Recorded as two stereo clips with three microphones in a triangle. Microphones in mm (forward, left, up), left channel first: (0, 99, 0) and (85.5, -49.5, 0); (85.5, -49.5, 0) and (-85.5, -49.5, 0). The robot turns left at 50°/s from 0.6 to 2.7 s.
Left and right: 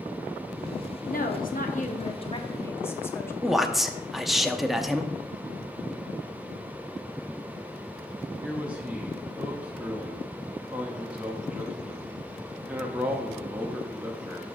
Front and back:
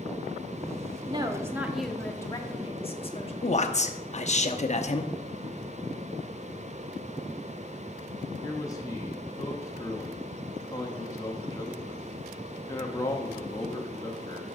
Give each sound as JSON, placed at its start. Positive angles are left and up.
{"t": 1.1, "sound": "a woman speaking", "azimuth_deg": 125, "distance_m": 1.0}
{"t": 3.4, "sound": "a man speaking", "azimuth_deg": 30, "distance_m": 0.8}
{"t": 8.4, "sound": "a man speaking", "azimuth_deg": 5, "distance_m": 0.9}